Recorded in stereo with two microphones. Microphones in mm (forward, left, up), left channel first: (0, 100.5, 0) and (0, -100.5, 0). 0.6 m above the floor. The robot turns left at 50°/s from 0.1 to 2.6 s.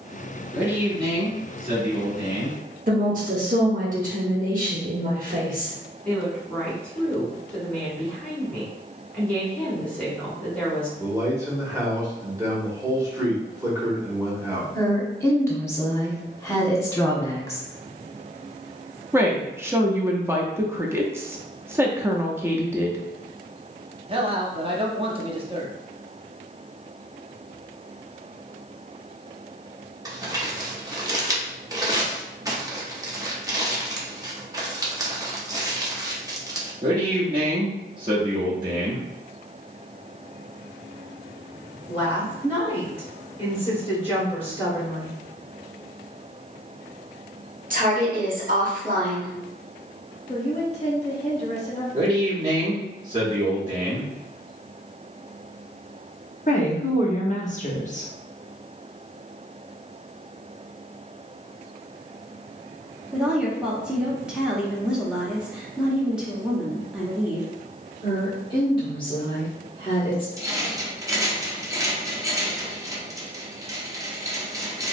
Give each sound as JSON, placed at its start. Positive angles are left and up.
{"t": 0.5, "sound": "a man speaking", "azimuth_deg": -5, "distance_m": 2.0}
{"t": 2.9, "sound": "a woman speaking", "side_deg": -40, "distance_m": 0.9}
{"t": 6.0, "sound": "a woman speaking", "side_deg": 5, "distance_m": 1.6}
{"t": 11.0, "sound": "a man speaking", "side_deg": -15, "distance_m": 1.0}
{"t": 14.8, "sound": "a woman speaking", "side_deg": 15, "distance_m": 0.9}
{"t": 19.1, "sound": "a woman speaking", "side_deg": -10, "distance_m": 0.6}
{"t": 24.1, "sound": "a man speaking", "side_deg": -25, "distance_m": 0.7}
{"t": 30.1, "sound": "crumpling", "side_deg": -20, "distance_m": 0.7}
{"t": 36.8, "sound": "a man speaking", "side_deg": -25, "distance_m": 0.8}
{"t": 41.9, "sound": "a woman speaking", "side_deg": 30, "distance_m": 2.0}
{"t": 47.7, "sound": "a woman speaking", "side_deg": -45, "distance_m": 1.2}
{"t": 50.3, "sound": "a woman speaking", "side_deg": 35, "distance_m": 1.2}
{"t": 51.9, "sound": "a man speaking", "side_deg": -20, "distance_m": 1.0}
{"t": 56.5, "sound": "a woman speaking", "side_deg": 40, "distance_m": 0.9}
{"t": 63.1, "sound": "a woman speaking", "side_deg": -5, "distance_m": 0.9}
{"t": 68.0, "sound": "a woman speaking", "side_deg": 25, "distance_m": 1.8}
{"t": 70.4, "sound": "a rattle", "side_deg": -15, "distance_m": 0.6}